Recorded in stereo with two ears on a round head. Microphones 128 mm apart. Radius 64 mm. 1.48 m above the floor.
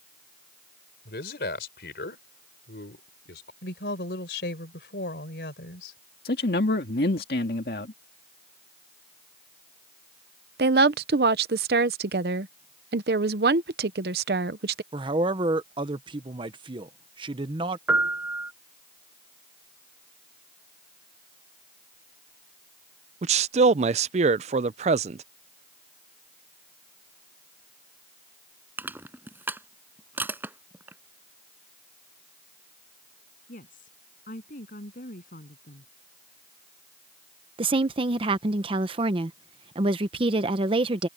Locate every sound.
1.1 s a man speaking: 85° left
3.6 s a woman speaking: 85° left
6.2 s a man speaking: 80° left
10.6 s a woman speaking: 80° right
14.9 s a man speaking: 35° right (ahead or behind)
17.9 s a piano: 10° right (ahead or behind)
23.2 s a man speaking: 50° right (ahead or behind)
28.8 s crushing: 15° right (ahead or behind)
33.5 s a woman speaking: 65° left (ahead or behind)
37.6 s a woman speaking: 35° right (ahead or behind)